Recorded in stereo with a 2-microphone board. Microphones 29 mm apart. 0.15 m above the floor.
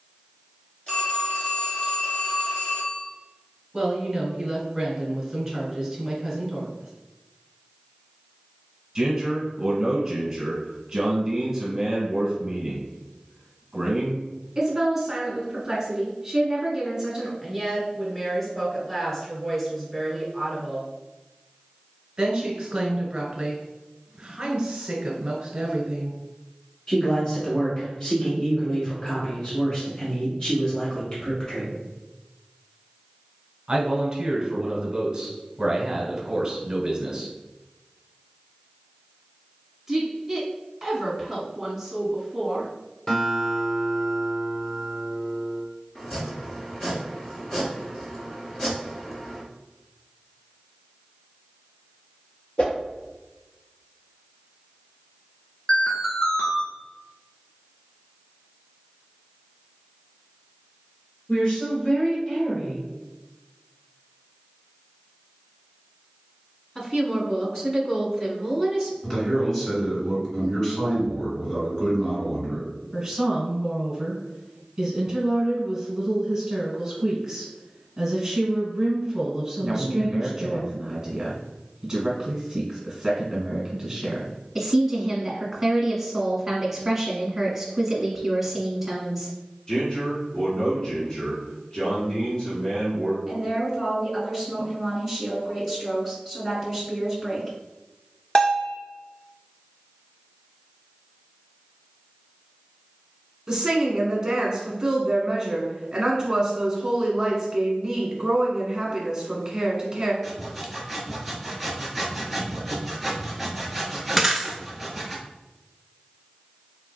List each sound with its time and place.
0.9 s a phone ringing: 55° left (ahead or behind), 1.5 m
3.7 s a woman speaking: 5° right (ahead or behind), 1.3 m
8.9 s a man speaking: 20° right (ahead or behind), 1.5 m
14.6 s a woman speaking: 20° right (ahead or behind), 1.2 m
17.4 s a woman speaking: 5° left (ahead or behind), 1.5 m
22.2 s a woman speaking: 20° right (ahead or behind), 1.2 m
26.9 s a man speaking: 30° left (ahead or behind), 1.2 m
33.7 s a man speaking: 25° right (ahead or behind), 1.1 m
39.9 s a woman speaking: centre (ahead or behind), 1.6 m
43.1 s a guitar: 30° left (ahead or behind), 1.1 m
46.0 s chopping: 40° left (ahead or behind), 1.6 m
52.6 s a whoosh: 45° left (ahead or behind), 1.2 m
55.7 s an alarm: 40° left (ahead or behind), 1.1 m
61.3 s a woman speaking: 40° left (ahead or behind), 1.7 m
66.8 s a woman speaking: 25° left (ahead or behind), 1.2 m
69.0 s a man speaking: 25° left (ahead or behind), 1.7 m
72.9 s a woman speaking: 20° right (ahead or behind), 1.3 m
79.6 s a man speaking: 20° right (ahead or behind), 1.4 m
84.5 s a woman speaking: centre (ahead or behind), 1.3 m
89.7 s a man speaking: 30° left (ahead or behind), 1.6 m
93.3 s a woman speaking: 15° left (ahead or behind), 1.6 m
98.3 s a bell: 30° left (ahead or behind), 0.7 m
103.5 s a woman speaking: 25° right (ahead or behind), 1.1 m
110.2 s sawing: 5° left (ahead or behind), 0.9 m
114.2 s breaking glass: centre (ahead or behind), 0.6 m